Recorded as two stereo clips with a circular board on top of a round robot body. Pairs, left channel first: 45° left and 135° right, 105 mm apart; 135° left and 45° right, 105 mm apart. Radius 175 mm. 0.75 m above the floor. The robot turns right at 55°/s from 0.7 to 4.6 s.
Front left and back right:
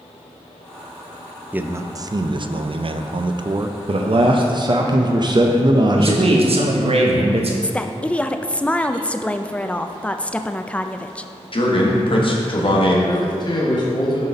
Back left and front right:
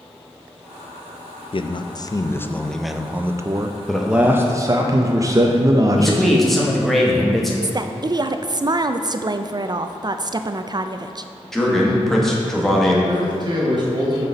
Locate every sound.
1.5 s a man speaking: 150° left, 0.6 m; by 3.8 s 85° right, 0.6 m
3.9 s a man speaking: 140° right, 0.7 m; by 6.3 s 100° right, 0.7 m
6.0 s a man speaking: 135° right, 1.0 m
7.6 s a woman speaking: 30° right, 0.5 m
11.5 s a man speaking: 50° left, 1.7 m
13.1 s a man speaking: straight ahead, 1.6 m